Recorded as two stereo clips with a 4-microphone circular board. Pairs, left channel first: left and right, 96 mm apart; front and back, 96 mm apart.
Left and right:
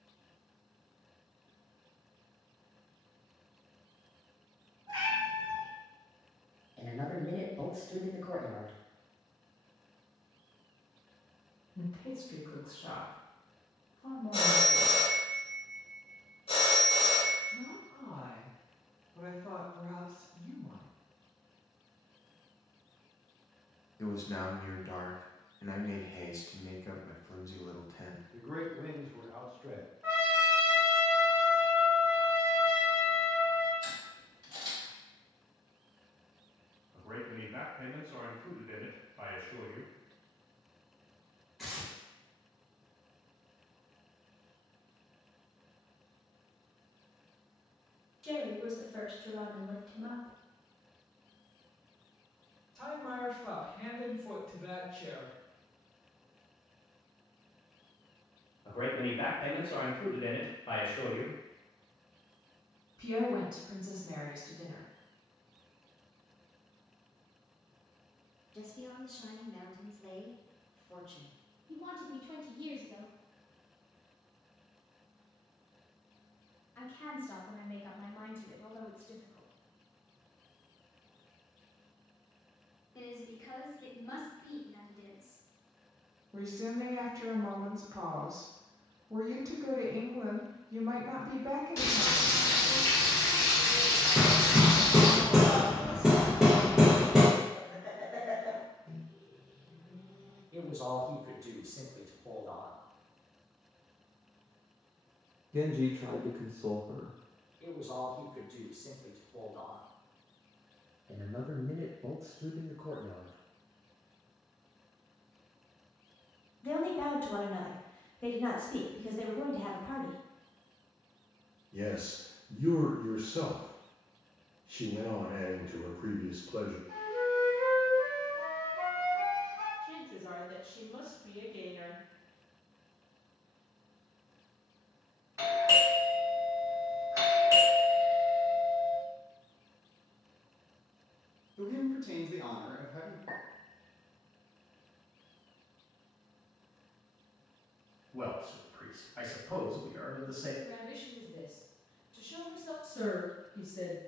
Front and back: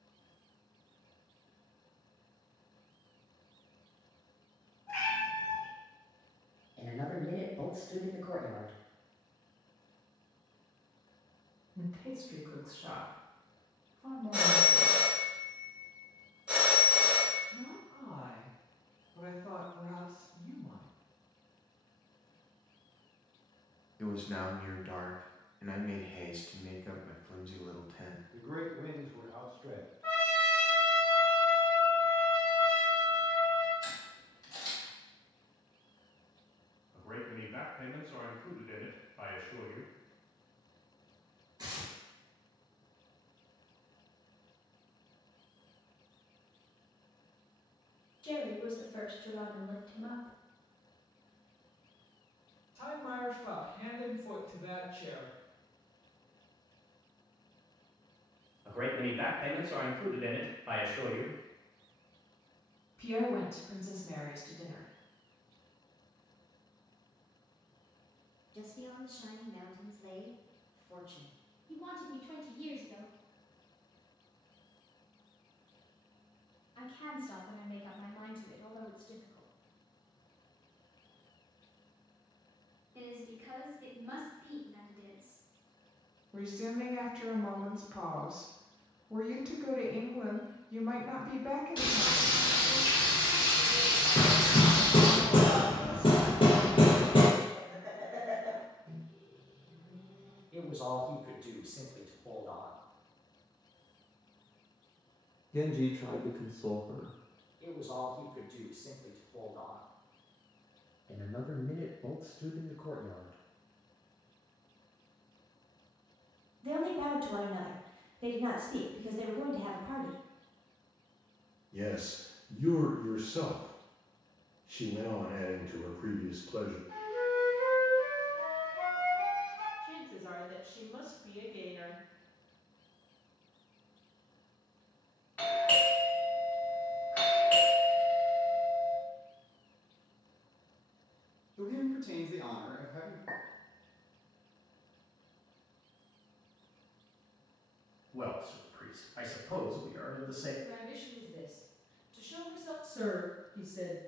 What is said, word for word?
In another minute, both stood in the courtyard. In pastry cook's shop. Far more natural. Not I. But I thought perhaps you might. It was now near dark, and I made haste to make up my flimsy little tent. The great wings were outstretched. A great many V A T payments are included in it, I assure you. Jerry was the first to run and lift him up. Tie Myers up hand and foot to that chair. A great many V A T payments are included in it, I assure you. Pierre went to Princess Mary's to dinner. Just beyond the shining mountains lay fortune. He wanted me twenty years ago. I can stop when I make up my mind to it, although it's difficult. It is because it must be that it is. Resuming after a moment's pause, were you to go to England, you might not be back in time. It was all he could do, simply to hold on. Genji tried to console her. It was all he could do, simply to hold on. In another minute, both stood in the courtyard. They only bowed to one another. They did not speak because they were going to have a party. Yes, you're yourself, she went on, adding to her previous pleasure. Chances are that she must be a gainer. To him pertains the honor of having... Well, Sir Priest, I suppose we are of the same... My mission is this. To show myself, sir, he said,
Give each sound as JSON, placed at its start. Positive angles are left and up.
{"t": 4.9, "sound": "a cat meowing", "azimuth_deg": -65, "distance_m": 1.5}
{"t": 6.8, "sound": "a man speaking", "azimuth_deg": 0, "distance_m": 1.5}
{"t": 11.8, "sound": "a woman speaking", "azimuth_deg": 115, "distance_m": 0.9}
{"t": 14.3, "sound": "a phone ringing", "azimuth_deg": 100, "distance_m": 0.7}
{"t": 17.5, "sound": "a woman speaking", "azimuth_deg": 10, "distance_m": 0.9}
{"t": 24.0, "sound": "a man speaking", "azimuth_deg": 70, "distance_m": 0.5}
{"t": 28.3, "sound": "a man speaking", "azimuth_deg": -175, "distance_m": 0.7}
{"t": 30.0, "sound": "a trumpet", "azimuth_deg": -45, "distance_m": 0.7}
{"t": 33.8, "sound": "a camera shutter", "azimuth_deg": -50, "distance_m": 1.2}
{"t": 36.9, "sound": "a man speaking", "azimuth_deg": -65, "distance_m": 0.9}
{"t": 41.6, "sound": "tearing paper", "azimuth_deg": 180, "distance_m": 0.6}
{"t": 48.2, "sound": "a woman speaking", "azimuth_deg": 0, "distance_m": 1.3}
{"t": 52.8, "sound": "a man speaking", "azimuth_deg": 5, "distance_m": 1.2}
{"t": 58.6, "sound": "a man speaking", "azimuth_deg": 95, "distance_m": 1.0}
{"t": 63.0, "sound": "a woman speaking", "azimuth_deg": -60, "distance_m": 1.4}
{"t": 68.5, "sound": "a woman speaking", "azimuth_deg": 10, "distance_m": 1.5}
{"t": 71.7, "sound": "a woman speaking", "azimuth_deg": -80, "distance_m": 1.3}
{"t": 76.8, "sound": "a woman speaking", "azimuth_deg": 20, "distance_m": 0.8}
{"t": 83.0, "sound": "a woman speaking", "azimuth_deg": 120, "distance_m": 0.8}
{"t": 86.3, "sound": "a woman speaking", "azimuth_deg": -105, "distance_m": 0.7}
{"t": 91.8, "sound": "frying", "azimuth_deg": 30, "distance_m": 1.1}
{"t": 94.2, "sound": "hammering", "azimuth_deg": -10, "distance_m": 0.6}
{"t": 97.5, "sound": "laughter", "azimuth_deg": 150, "distance_m": 0.9}
{"t": 98.9, "sound": "a microwave", "azimuth_deg": -170, "distance_m": 0.8}
{"t": 100.5, "sound": "a man speaking", "azimuth_deg": -110, "distance_m": 0.8}
{"t": 105.5, "sound": "a man speaking", "azimuth_deg": -45, "distance_m": 0.7}
{"t": 107.6, "sound": "a man speaking", "azimuth_deg": 0, "distance_m": 1.4}
{"t": 111.1, "sound": "a man speaking", "azimuth_deg": -50, "distance_m": 0.5}
{"t": 116.6, "sound": "a woman speaking", "azimuth_deg": 160, "distance_m": 0.8}
{"t": 121.7, "sound": "a man speaking", "azimuth_deg": -95, "distance_m": 0.8}
{"t": 126.9, "sound": "a flute", "azimuth_deg": 0, "distance_m": 1.1}
{"t": 129.8, "sound": "a woman speaking", "azimuth_deg": 70, "distance_m": 1.0}
{"t": 135.4, "sound": "a doorbell", "azimuth_deg": -60, "distance_m": 0.8}
{"t": 141.6, "sound": "a man speaking", "azimuth_deg": 45, "distance_m": 0.8}
{"t": 143.3, "sound": "a clink", "azimuth_deg": -80, "distance_m": 1.0}
{"t": 148.1, "sound": "a man speaking", "azimuth_deg": 10, "distance_m": 1.6}
{"t": 150.6, "sound": "a woman speaking", "azimuth_deg": 90, "distance_m": 1.0}
{"t": 152.8, "sound": "a woman speaking", "azimuth_deg": 135, "distance_m": 1.1}